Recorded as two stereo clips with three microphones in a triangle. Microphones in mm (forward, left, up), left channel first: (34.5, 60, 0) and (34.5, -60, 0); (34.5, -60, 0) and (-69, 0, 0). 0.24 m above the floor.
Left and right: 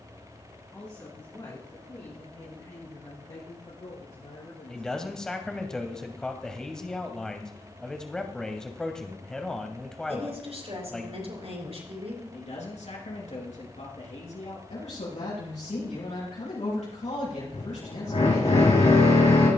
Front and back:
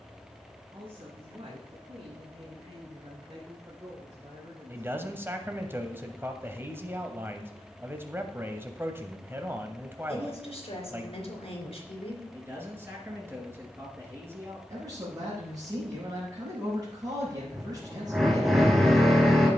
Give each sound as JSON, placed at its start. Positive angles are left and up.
{"t": 0.7, "sound": "a woman speaking", "azimuth_deg": 155, "distance_m": 2.5}
{"t": 4.7, "sound": "a man speaking", "azimuth_deg": 165, "distance_m": 1.0}
{"t": 10.1, "sound": "a woman speaking", "azimuth_deg": -65, "distance_m": 3.0}
{"t": 12.3, "sound": "a man speaking", "azimuth_deg": 80, "distance_m": 3.0}
{"t": 14.7, "sound": "a man speaking", "azimuth_deg": 95, "distance_m": 5.5}
{"t": 17.5, "sound": "a drill", "azimuth_deg": 60, "distance_m": 3.5}